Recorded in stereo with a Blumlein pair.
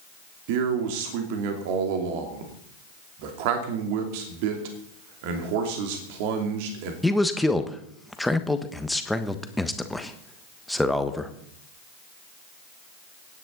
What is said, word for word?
Fear was sweeping it all along. The cracking whips bit, and horses plunged and... He was killed, trampled and strangled instantly, said Oliver.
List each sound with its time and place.
0.5 s a man speaking: 45° right, 2.5 m
7.0 s a man speaking: 5° left, 1.3 m